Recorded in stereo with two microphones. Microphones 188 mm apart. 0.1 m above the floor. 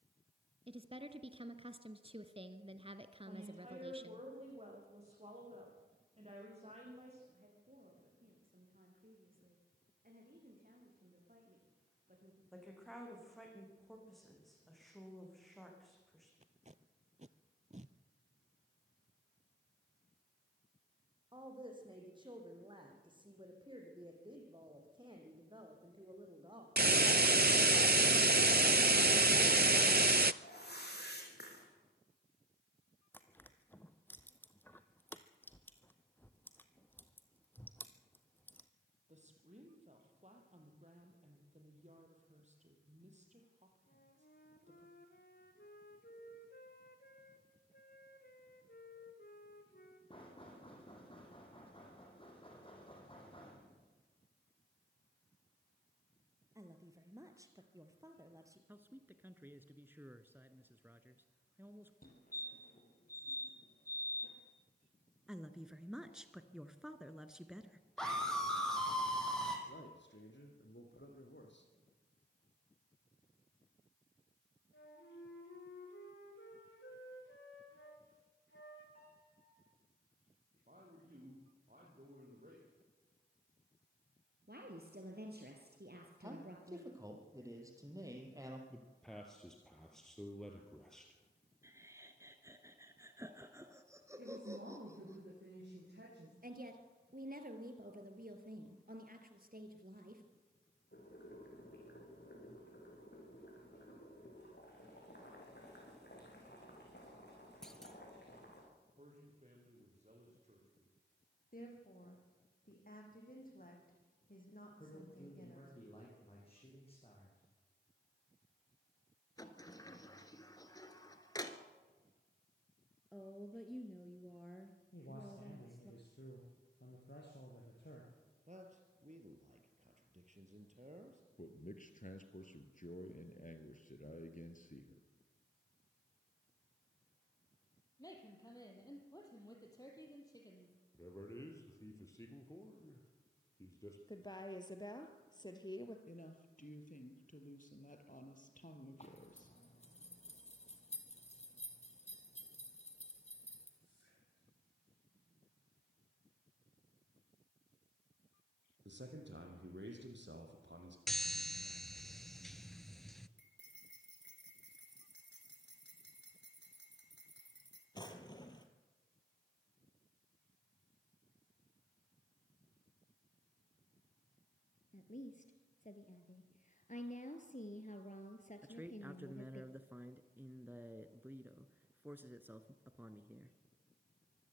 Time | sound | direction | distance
0.7 | a woman speaking | 30° right (ahead or behind) | 1.2 m
3.3 | a woman speaking | 35° right (ahead or behind) | 7.5 m
7.3 | a woman speaking | 50° right (ahead or behind) | 6 m
12.5 | a woman speaking | centre (ahead or behind) | 6.5 m
16.4 | tape being pulled | 40° right (ahead or behind) | 0.7 m
21.3 | a woman speaking | 25° right (ahead or behind) | 5 m
26.8 | a hiss | 55° right (ahead or behind) | 0.5 m
30.4 | a whoosh | 60° left (ahead or behind) | 5 m
33.1 | crushing | 10° left (ahead or behind) | 1.1 m
39.1 | a woman speaking | 40° right (ahead or behind) | 4 m
43.9 | a flute | 55° left (ahead or behind) | 3 m
50.1 | knocking | 25° left (ahead or behind) | 4 m
56.5 | a woman speaking | 15° right (ahead or behind) | 2.5 m
58.7 | a man speaking | 10° right (ahead or behind) | 1.2 m
62.0 | a fire alarm | 50° left (ahead or behind) | 4.5 m
65.3 | a woman speaking | 5° right (ahead or behind) | 1.3 m
68.0 | a scream | 5° left (ahead or behind) | 5 m
69.7 | a man speaking | 70° left (ahead or behind) | 4 m
74.7 | a flute | 85° left | 6.5 m
79.0 | a piano | 50° left (ahead or behind) | 7 m
80.5 | a man speaking | 45° right (ahead or behind) | 4.5 m
84.5 | a woman speaking | 60° right (ahead or behind) | 2.5 m
86.2 | a man speaking | 15° right (ahead or behind) | 4 m
88.7 | a man speaking | 5° left (ahead or behind) | 2 m
91.6 | laughter | 15° right (ahead or behind) | 1.2 m
94.2 | a woman speaking | 70° right (ahead or behind) | 6.5 m
96.4 | a woman speaking | 50° right (ahead or behind) | 2.5 m
100.9 | boiling | 65° left (ahead or behind) | 7 m
107.6 | a clunk | 5° left (ahead or behind) | 1.4 m
109.0 | a man speaking | 35° right (ahead or behind) | 6 m
111.5 | a woman speaking | 50° left (ahead or behind) | 5.5 m
114.8 | a man speaking | 30° left (ahead or behind) | 6 m
119.4 | a sliding door | 20° left (ahead or behind) | 1.3 m
123.1 | a woman speaking | centre (ahead or behind) | 1.7 m
124.9 | a man speaking | 65° left (ahead or behind) | 3.5 m
128.5 | a man speaking | 40° right (ahead or behind) | 2.5 m
131.4 | a man speaking | 45° left (ahead or behind) | 2 m
138.0 | a woman speaking | 20° left (ahead or behind) | 3 m
140.9 | a man speaking | 15° left (ahead or behind) | 2.5 m
144.1 | a woman speaking | 20° left (ahead or behind) | 2 m
146.1 | a woman speaking | 45° left (ahead or behind) | 2.5 m
149.0 | a zipper | 35° left (ahead or behind) | 2.5 m
153.8 | whispering | 75° left (ahead or behind) | 8 m
158.8 | a man speaking | 70° right (ahead or behind) | 4 m
161.1 | a chime | centre (ahead or behind) | 0.6 m
163.4 | cutlery clinking | 70° right (ahead or behind) | 2.5 m
167.9 | a drawer | 20° left (ahead or behind) | 1.5 m
174.9 | a woman speaking | 40° left (ahead or behind) | 2.0 m
178.6 | a man speaking | 10° right (ahead or behind) | 1.1 m